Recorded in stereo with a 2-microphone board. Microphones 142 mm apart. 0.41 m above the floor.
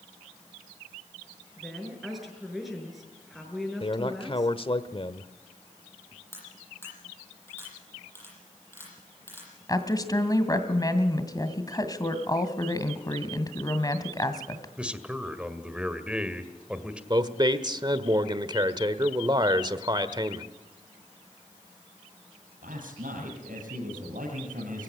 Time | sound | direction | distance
1.6 | a woman speaking | centre (ahead or behind) | 7 m
3.8 | a man speaking | 40° left (ahead or behind) | 1.0 m
6.3 | cutlery clinking | 15° left (ahead or behind) | 9 m
9.7 | a woman speaking | 30° left (ahead or behind) | 2.5 m
14.8 | a man speaking | 10° right (ahead or behind) | 1.8 m
17.1 | a man speaking | 30° right (ahead or behind) | 1.3 m
22.6 | a man speaking | 80° right | 9 m